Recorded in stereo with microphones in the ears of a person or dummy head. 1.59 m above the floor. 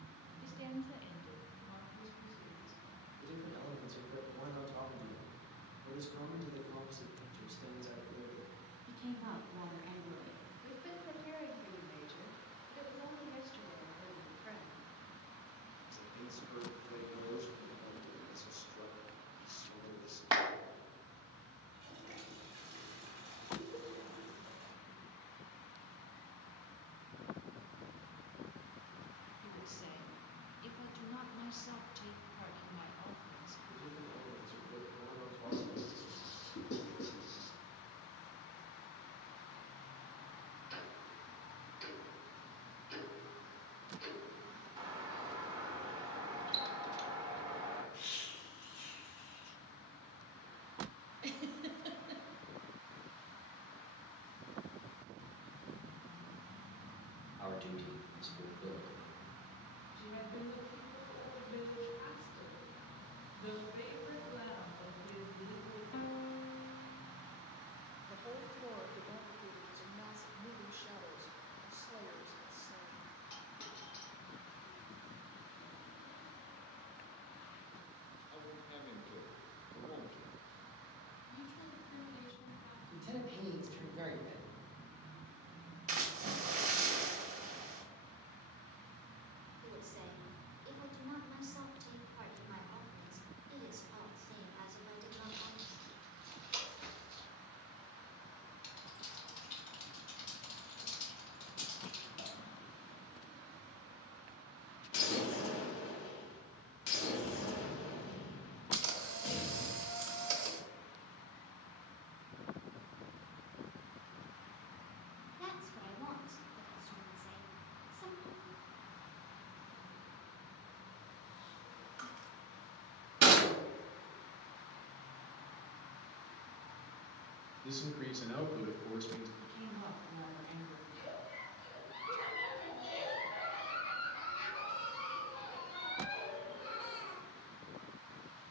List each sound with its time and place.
0.4 s a woman speaking: 40° right (ahead or behind), 0.6 m; by 3.2 s 80° left, 2.5 m
3.2 s a man speaking: 75° right (ahead or behind), 1.0 m
8.9 s a woman speaking: 50° right (ahead or behind), 1.2 m
10.6 s a woman speaking: 5° left (ahead or behind), 1.2 m
15.9 s a man speaking: 85° left, 1.2 m
20.3 s a clap: 25° right (ahead or behind), 1.0 m
21.7 s a toilet flushing: 50° right (ahead or behind), 1.0 m
23.7 s a cowbell: 30° left (ahead or behind), 0.5 m
29.4 s a woman speaking: 55° left (ahead or behind), 0.7 m
33.7 s a man speaking: 10° left (ahead or behind), 2 m
35.5 s writing: 65° left (ahead or behind), 1.6 m
40.7 s ticking: 5° left (ahead or behind), 2 m
44.8 s a doorbell: 20° right (ahead or behind), 1.0 m
47.9 s laughter: 70° left (ahead or behind), 2 m
51.2 s a giggle: 45° right (ahead or behind), 0.7 m
57.4 s a man speaking: 10° left (ahead or behind), 1.7 m
60.0 s a woman speaking: 75° left (ahead or behind), 1.5 m
65.9 s a piano: 55° left (ahead or behind), 0.6 m
68.1 s a woman speaking: 15° right (ahead or behind), 0.5 m
73.3 s a dropped coin: 60° left (ahead or behind), 2 m
78.3 s a man speaking: 35° left (ahead or behind), 0.7 m
81.3 s a woman speaking: 65° left (ahead or behind), 0.8 m
82.9 s a man speaking: 25° right (ahead or behind), 1.7 m
85.9 s a splash: 45° right (ahead or behind), 0.5 m
89.6 s a woman speaking: 60° right (ahead or behind), 0.9 m
95.1 s sawing: 45° right (ahead or behind), 1.7 m
98.6 s typing on a keyboard: 50° left (ahead or behind), 1.5 m
104.9 s an explosion: 70° left (ahead or behind), 1.0 m
108.7 s a camera shutter: 70° right (ahead or behind), 1.0 m
115.4 s a woman speaking: 10° left (ahead or behind), 0.8 m
122.0 s crushing: 60° right (ahead or behind), 1.3 m
127.6 s a man speaking: centre (ahead or behind), 0.5 m
129.4 s a woman speaking: 65° right (ahead or behind), 0.9 m
130.9 s a giggle: 35° left (ahead or behind), 1.2 m